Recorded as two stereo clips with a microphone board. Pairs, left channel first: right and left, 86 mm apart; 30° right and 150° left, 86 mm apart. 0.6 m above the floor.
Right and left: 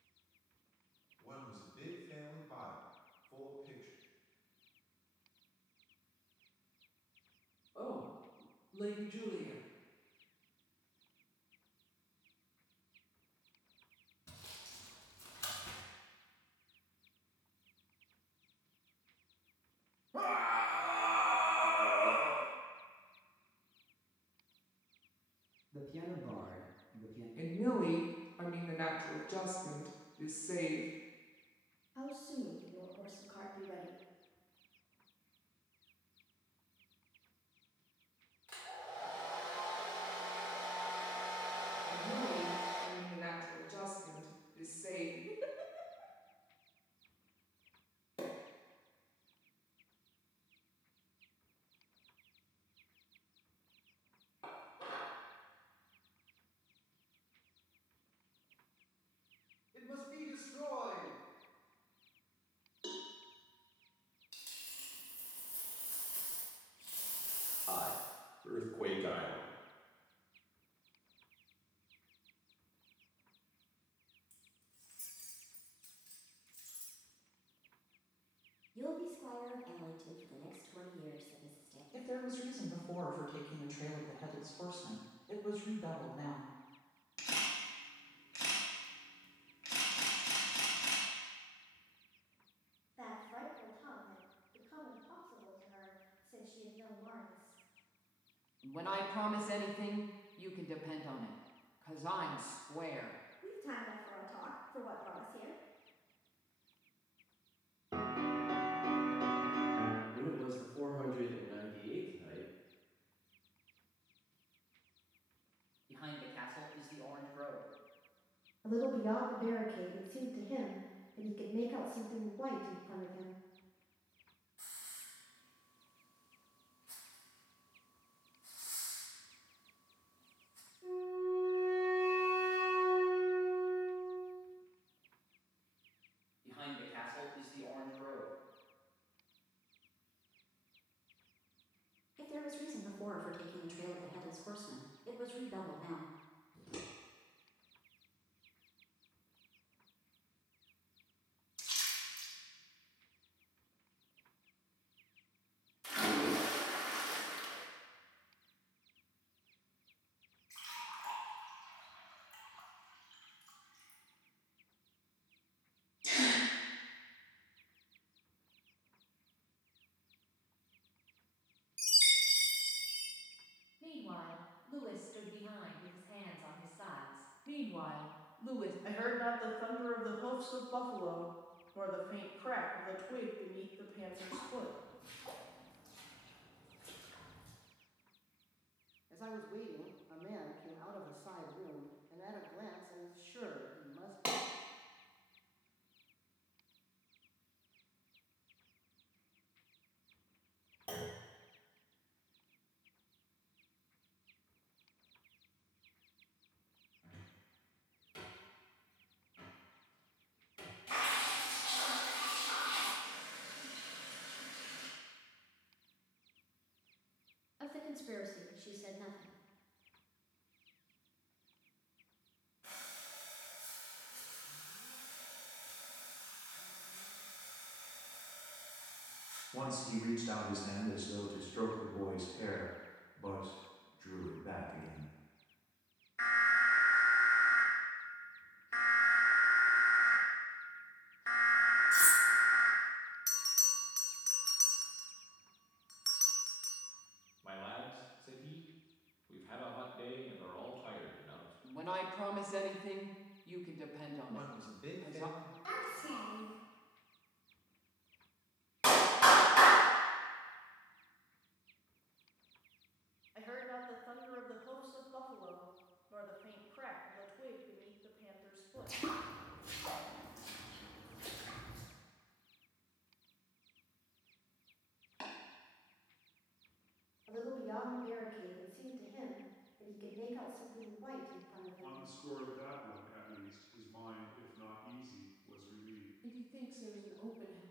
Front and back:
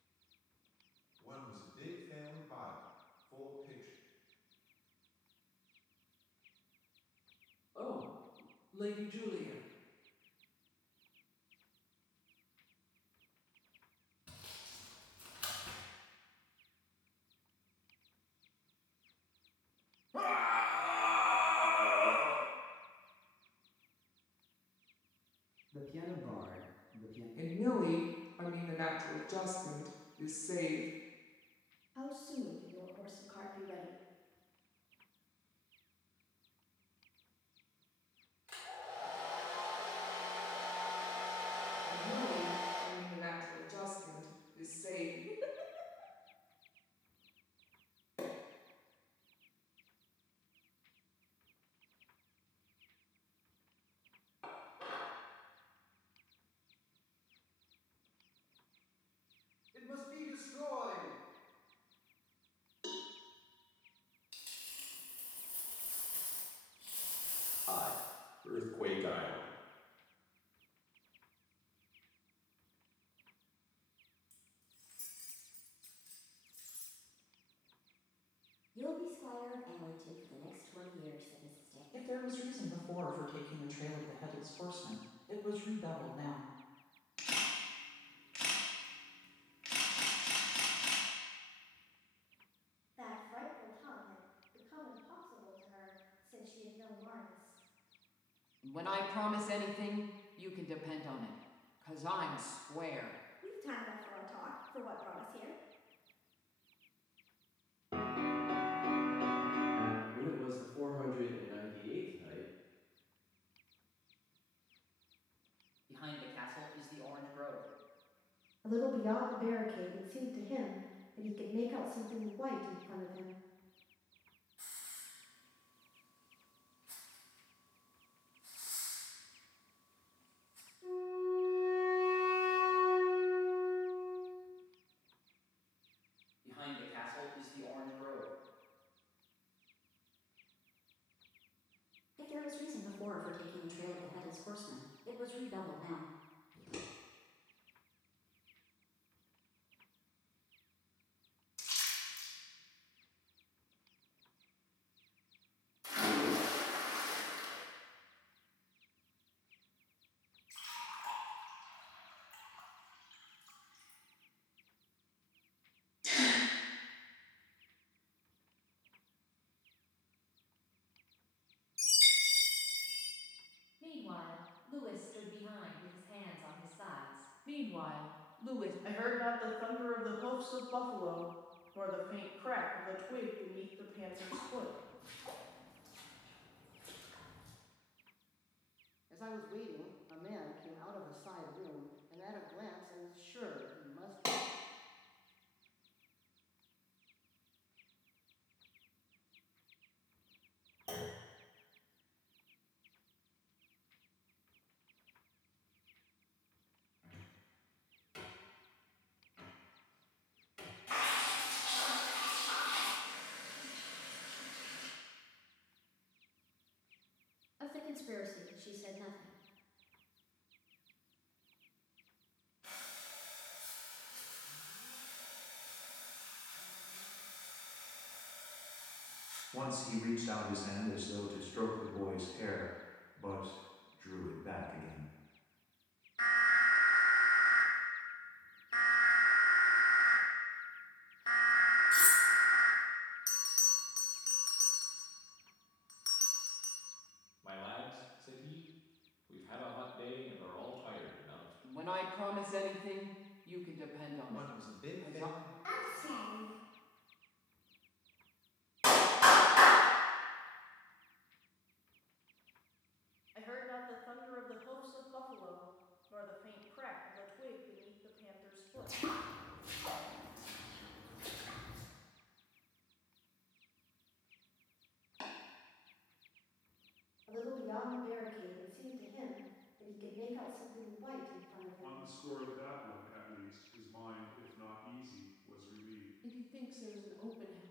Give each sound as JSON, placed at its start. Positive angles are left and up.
{"t": 1.2, "sound": "a man speaking", "azimuth_deg": -60, "distance_m": 1.7}
{"t": 7.8, "sound": "a woman speaking", "azimuth_deg": -85, "distance_m": 1.3}
{"t": 14.3, "sound": "sawing", "azimuth_deg": -140, "distance_m": 0.9}
{"t": 20.1, "sound": "a scream", "azimuth_deg": 60, "distance_m": 0.8}
{"t": 25.7, "sound": "a man speaking", "azimuth_deg": 110, "distance_m": 1.4}
{"t": 27.4, "sound": "a woman speaking", "azimuth_deg": -35, "distance_m": 0.7}
{"t": 31.9, "sound": "a woman speaking", "azimuth_deg": -115, "distance_m": 1.3}
{"t": 38.5, "sound": "a hair dryer", "azimuth_deg": -150, "distance_m": 1.1}
{"t": 41.9, "sound": "a woman speaking", "azimuth_deg": -40, "distance_m": 1.4}
{"t": 45.3, "sound": "a giggle", "azimuth_deg": -160, "distance_m": 0.7}
{"t": 48.2, "sound": "a pop", "azimuth_deg": -90, "distance_m": 0.9}
{"t": 54.4, "sound": "dishes clattering", "azimuth_deg": -110, "distance_m": 0.9}
{"t": 59.7, "sound": "a man speaking", "azimuth_deg": -100, "distance_m": 1.8}
{"t": 62.8, "sound": "a cowbell", "azimuth_deg": 105, "distance_m": 0.5}
{"t": 64.3, "sound": "a dropped coin", "azimuth_deg": -145, "distance_m": 1.0}
{"t": 67.7, "sound": "a man speaking", "azimuth_deg": -45, "distance_m": 0.8}
{"t": 74.3, "sound": "keys jangling", "azimuth_deg": -80, "distance_m": 1.2}
{"t": 78.8, "sound": "a woman speaking", "azimuth_deg": -5, "distance_m": 1.2}
{"t": 81.9, "sound": "a woman speaking", "azimuth_deg": -50, "distance_m": 1.2}
{"t": 87.2, "sound": "a camera shutter", "azimuth_deg": -110, "distance_m": 0.8}
{"t": 93.0, "sound": "a woman speaking", "azimuth_deg": -150, "distance_m": 1.1}
{"t": 98.6, "sound": "a woman speaking", "azimuth_deg": -115, "distance_m": 0.5}
{"t": 103.4, "sound": "a woman speaking", "azimuth_deg": -120, "distance_m": 0.9}
{"t": 107.9, "sound": "a piano", "azimuth_deg": 135, "distance_m": 0.5}
{"t": 110.1, "sound": "a man speaking", "azimuth_deg": 170, "distance_m": 0.8}
{"t": 115.9, "sound": "a man speaking", "azimuth_deg": 160, "distance_m": 1.0}
{"t": 118.6, "sound": "a woman speaking", "azimuth_deg": -130, "distance_m": 0.7}
{"t": 124.6, "sound": "a hiss", "azimuth_deg": -150, "distance_m": 1.1}
{"t": 130.8, "sound": "a flute", "azimuth_deg": 130, "distance_m": 0.9}
{"t": 136.4, "sound": "a man speaking", "azimuth_deg": -35, "distance_m": 1.4}
{"t": 142.2, "sound": "a woman speaking", "azimuth_deg": -15, "distance_m": 1.4}
{"t": 146.5, "sound": "scissors", "azimuth_deg": -115, "distance_m": 1.6}
{"t": 151.6, "sound": "a splash", "azimuth_deg": -80, "distance_m": 0.8}
{"t": 155.8, "sound": "a splash", "azimuth_deg": -175, "distance_m": 0.7}
{"t": 160.5, "sound": "a splash", "azimuth_deg": -75, "distance_m": 1.1}
{"t": 166.0, "sound": "a gasp", "azimuth_deg": -115, "distance_m": 1.9}
{"t": 171.8, "sound": "a chime", "azimuth_deg": -160, "distance_m": 1.0}
{"t": 173.8, "sound": "a woman speaking", "azimuth_deg": -65, "distance_m": 0.9}
{"t": 177.5, "sound": "a woman speaking", "azimuth_deg": -130, "distance_m": 0.8}
{"t": 178.8, "sound": "a woman speaking", "azimuth_deg": -140, "distance_m": 1.7}
{"t": 184.0, "sound": "footsteps", "azimuth_deg": -90, "distance_m": 1.8}
{"t": 189.1, "sound": "a man speaking", "azimuth_deg": 95, "distance_m": 0.6}
{"t": 194.2, "sound": "a clap", "azimuth_deg": 150, "distance_m": 0.9}
{"t": 200.9, "sound": "a clunk", "azimuth_deg": -155, "distance_m": 0.9}
{"t": 207.0, "sound": "a cupboard door", "azimuth_deg": -115, "distance_m": 1.5}
{"t": 210.9, "sound": "dripping", "azimuth_deg": -100, "distance_m": 1.5}
{"t": 213.0, "sound": "a running tap", "azimuth_deg": -135, "distance_m": 1.5}
{"t": 217.6, "sound": "a woman speaking", "azimuth_deg": 170, "distance_m": 0.8}
{"t": 222.6, "sound": "breathing", "azimuth_deg": -100, "distance_m": 1.1}
{"t": 229.5, "sound": "a man speaking", "azimuth_deg": -95, "distance_m": 1.1}
{"t": 236.2, "sound": "an alarm", "azimuth_deg": -35, "distance_m": 0.7}
{"t": 241.9, "sound": "cutlery clinking", "azimuth_deg": -35, "distance_m": 0.5}
{"t": 243.3, "sound": "a bell", "azimuth_deg": 0, "distance_m": 0.5}
{"t": 247.4, "sound": "a man speaking", "azimuth_deg": -25, "distance_m": 0.8}
{"t": 251.6, "sound": "a woman speaking", "azimuth_deg": 175, "distance_m": 0.6}
{"t": 254.3, "sound": "a man speaking", "azimuth_deg": 30, "distance_m": 0.7}
{"t": 255.6, "sound": "a child speaking", "azimuth_deg": -95, "distance_m": 1.4}
{"t": 258.8, "sound": "a clap", "azimuth_deg": -160, "distance_m": 1.5}
{"t": 263.4, "sound": "a woman speaking", "azimuth_deg": 30, "distance_m": 0.7}
{"t": 268.8, "sound": "footsteps", "azimuth_deg": 175, "distance_m": 0.7}
{"t": 275.2, "sound": "tapping", "azimuth_deg": -160, "distance_m": 1.4}
{"t": 277.3, "sound": "a woman speaking", "azimuth_deg": -20, "distance_m": 1.2}
{"t": 281.8, "sound": "a man speaking", "azimuth_deg": -90, "distance_m": 1.2}
{"t": 286.2, "sound": "a woman speaking", "azimuth_deg": 90, "distance_m": 0.8}